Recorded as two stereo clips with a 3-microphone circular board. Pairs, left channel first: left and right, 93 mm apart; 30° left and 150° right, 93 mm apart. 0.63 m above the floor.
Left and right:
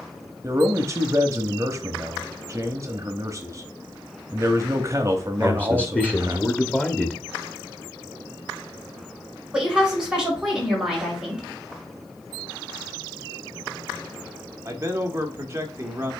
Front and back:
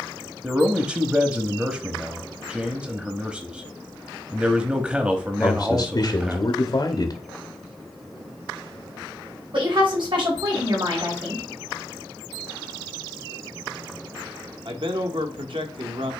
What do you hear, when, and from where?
0.4 s a man speaking: 85° right, 1.0 m
5.4 s a man speaking: 20° left, 0.8 m
9.5 s a woman speaking: 170° right, 3.5 m
14.7 s a man speaking: 145° right, 1.2 m